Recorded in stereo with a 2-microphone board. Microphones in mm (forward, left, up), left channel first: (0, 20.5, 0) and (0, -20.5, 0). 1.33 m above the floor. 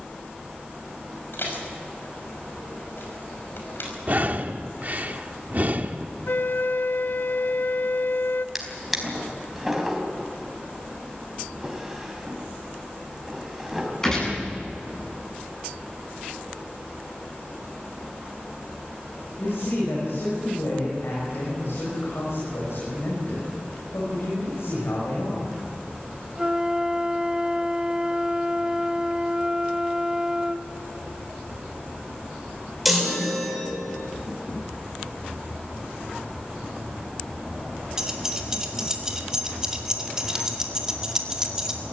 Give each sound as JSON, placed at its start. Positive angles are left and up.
{"t": 1.3, "sound": "dishes clattering", "side_deg": 65, "distance_m": 5.5}
{"t": 4.1, "sound": "breathing", "side_deg": -45, "distance_m": 1.1}
{"t": 6.3, "sound": "a flute", "side_deg": 55, "distance_m": 0.5}
{"t": 8.6, "sound": "a drawer", "side_deg": -5, "distance_m": 4.0}
{"t": 14.0, "sound": "a gunshot", "side_deg": 15, "distance_m": 9.5}
{"t": 19.4, "sound": "a man speaking", "side_deg": 85, "distance_m": 6.0}
{"t": 26.4, "sound": "a flute", "side_deg": -15, "distance_m": 0.8}
{"t": 32.9, "sound": "a chime", "side_deg": -5, "distance_m": 6.5}
{"t": 38.0, "sound": "keys jangling", "side_deg": -15, "distance_m": 2.5}